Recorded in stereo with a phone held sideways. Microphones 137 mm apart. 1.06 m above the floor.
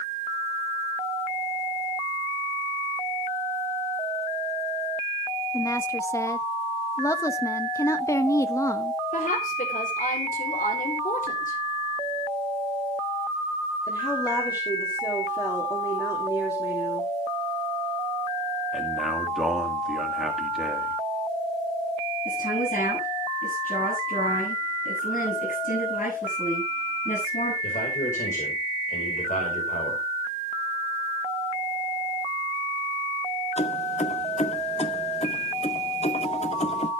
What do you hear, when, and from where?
5.5 s a woman speaking: 20° left (ahead or behind), 0.8 m
9.1 s a woman speaking: 75° left (ahead or behind), 3.5 m
13.9 s a woman speaking: 25° left (ahead or behind), 3 m
18.7 s a man speaking: 5° right (ahead or behind), 2.5 m
22.2 s a woman speaking: 75° left (ahead or behind), 8 m
27.6 s a man speaking: 85° left, 5 m
33.6 s keys jangling: 50° left (ahead or behind), 1.1 m